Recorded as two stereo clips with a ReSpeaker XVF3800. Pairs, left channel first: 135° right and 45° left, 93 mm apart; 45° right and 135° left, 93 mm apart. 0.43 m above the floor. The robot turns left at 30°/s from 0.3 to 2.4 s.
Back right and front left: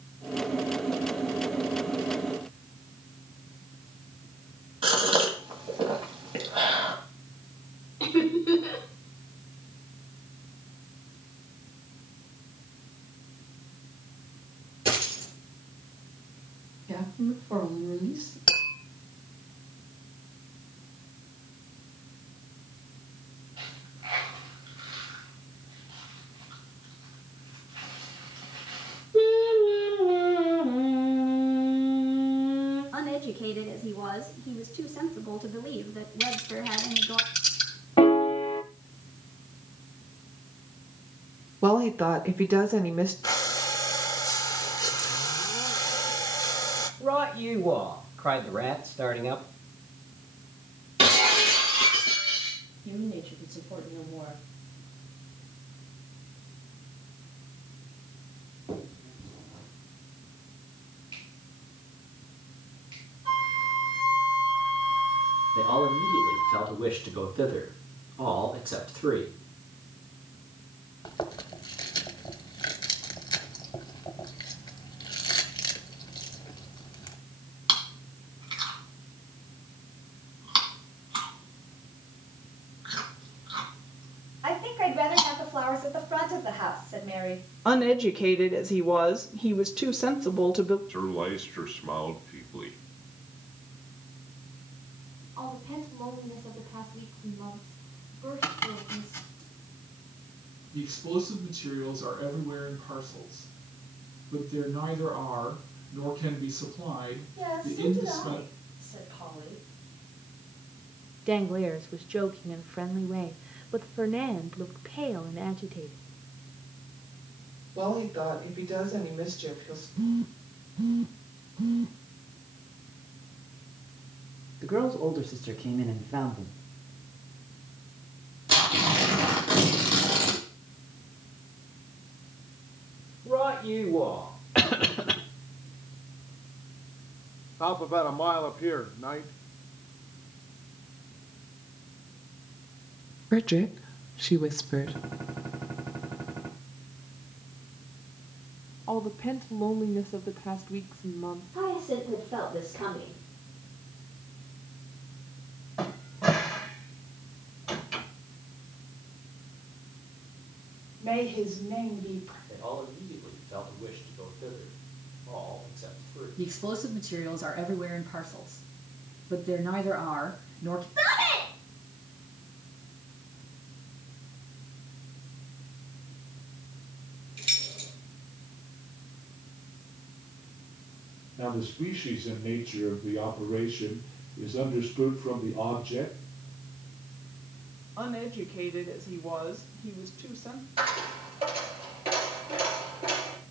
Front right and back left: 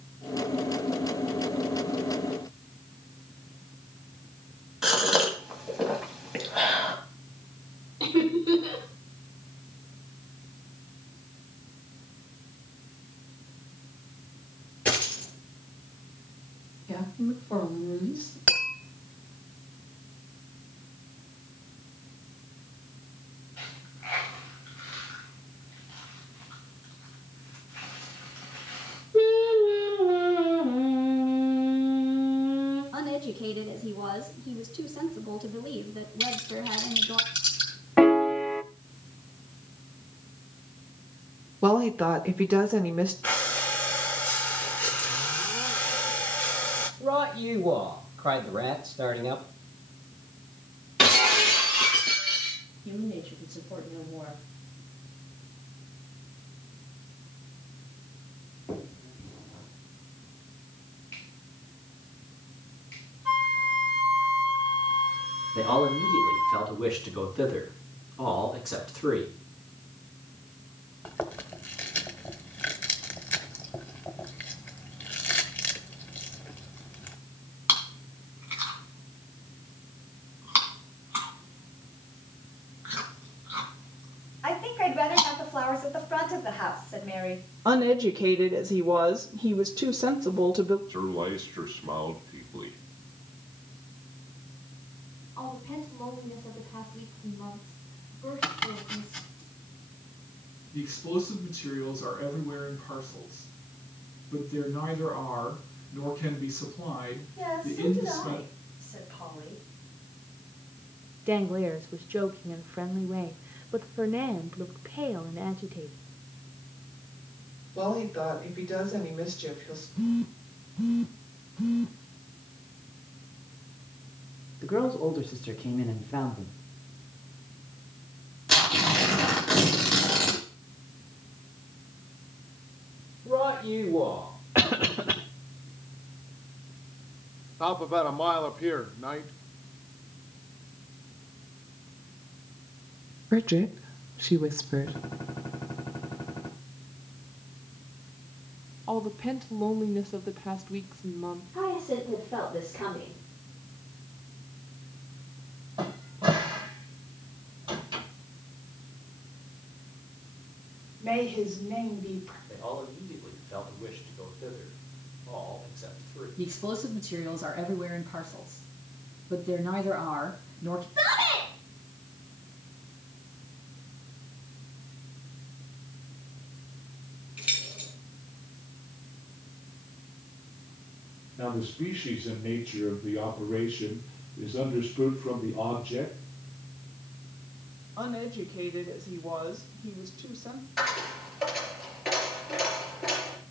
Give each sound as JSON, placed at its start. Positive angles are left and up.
{"t": 4.8, "sound": "a gasp", "azimuth_deg": 50, "distance_m": 1.8}
{"t": 8.0, "sound": "laughter", "azimuth_deg": 160, "distance_m": 2.0}
{"t": 14.8, "sound": "a dropped coin", "azimuth_deg": 30, "distance_m": 3.5}
{"t": 16.9, "sound": "a woman speaking", "azimuth_deg": 25, "distance_m": 2.0}
{"t": 18.5, "sound": "tapping", "azimuth_deg": -155, "distance_m": 1.7}
{"t": 23.6, "sound": "a dropped coin", "azimuth_deg": 25, "distance_m": 7.0}
{"t": 29.1, "sound": "singing", "azimuth_deg": 70, "distance_m": 3.0}
{"t": 32.9, "sound": "a woman speaking", "azimuth_deg": 110, "distance_m": 3.5}
{"t": 36.2, "sound": "a crack", "azimuth_deg": 145, "distance_m": 3.0}
{"t": 38.0, "sound": "a piano", "azimuth_deg": -135, "distance_m": 0.5}
{"t": 41.6, "sound": "a woman speaking", "azimuth_deg": 80, "distance_m": 0.9}
{"t": 43.2, "sound": "breathing", "azimuth_deg": -110, "distance_m": 0.8}
{"t": 47.0, "sound": "a man speaking", "azimuth_deg": 105, "distance_m": 2.0}
{"t": 51.0, "sound": "breaking glass", "azimuth_deg": 40, "distance_m": 7.0}
{"t": 52.9, "sound": "a woman speaking", "azimuth_deg": 55, "distance_m": 6.0}
{"t": 58.7, "sound": "a finger snap", "azimuth_deg": 25, "distance_m": 7.5}
{"t": 63.2, "sound": "a flute", "azimuth_deg": 50, "distance_m": 5.0}
{"t": 65.5, "sound": "a man speaking", "azimuth_deg": 50, "distance_m": 4.5}
{"t": 71.0, "sound": "chewing", "azimuth_deg": -115, "distance_m": 1.0}
{"t": 77.7, "sound": "chewing", "azimuth_deg": 70, "distance_m": 2.5}
{"t": 84.4, "sound": "a woman speaking", "azimuth_deg": 35, "distance_m": 3.0}
{"t": 87.7, "sound": "a woman speaking", "azimuth_deg": 125, "distance_m": 1.0}
{"t": 90.9, "sound": "a man speaking", "azimuth_deg": 125, "distance_m": 2.0}
{"t": 95.4, "sound": "a woman speaking", "azimuth_deg": 25, "distance_m": 3.5}
{"t": 98.4, "sound": "chopping", "azimuth_deg": -115, "distance_m": 1.6}
{"t": 100.7, "sound": "a man speaking", "azimuth_deg": 20, "distance_m": 5.5}
{"t": 107.4, "sound": "a woman speaking", "azimuth_deg": 30, "distance_m": 7.5}
{"t": 111.3, "sound": "a woman speaking", "azimuth_deg": 110, "distance_m": 0.8}
{"t": 117.8, "sound": "a woman speaking", "azimuth_deg": 35, "distance_m": 7.0}
{"t": 120.0, "sound": "a phone buzzing", "azimuth_deg": 55, "distance_m": 0.9}
{"t": 124.6, "sound": "a man speaking", "azimuth_deg": 20, "distance_m": 1.1}
{"t": 128.5, "sound": "tearing paper", "azimuth_deg": 40, "distance_m": 4.0}
{"t": 133.2, "sound": "a man speaking", "azimuth_deg": 105, "distance_m": 4.5}
{"t": 134.6, "sound": "a cough", "azimuth_deg": 150, "distance_m": 1.2}
{"t": 137.6, "sound": "a man speaking", "azimuth_deg": -135, "distance_m": 0.8}
{"t": 143.3, "sound": "a woman speaking", "azimuth_deg": 140, "distance_m": 0.7}
{"t": 144.9, "sound": "a gunshot", "azimuth_deg": 0, "distance_m": 1.7}
{"t": 148.9, "sound": "a woman speaking", "azimuth_deg": -140, "distance_m": 0.8}
{"t": 151.5, "sound": "a woman speaking", "azimuth_deg": 40, "distance_m": 6.5}
{"t": 155.8, "sound": "a cupboard door", "azimuth_deg": 140, "distance_m": 1.5}
{"t": 161.0, "sound": "a woman speaking", "azimuth_deg": 50, "distance_m": 8.5}
{"t": 162.5, "sound": "a man speaking", "azimuth_deg": 35, "distance_m": 8.5}
{"t": 166.4, "sound": "a man speaking", "azimuth_deg": 80, "distance_m": 4.5}
{"t": 171.0, "sound": "a shout", "azimuth_deg": 90, "distance_m": 2.5}
{"t": 177.4, "sound": "keys jangling", "azimuth_deg": 60, "distance_m": 3.0}
{"t": 181.4, "sound": "a man speaking", "azimuth_deg": 50, "distance_m": 6.0}
{"t": 188.0, "sound": "a woman speaking", "azimuth_deg": 100, "distance_m": 2.5}
{"t": 190.8, "sound": "a dropped coin", "azimuth_deg": 45, "distance_m": 4.0}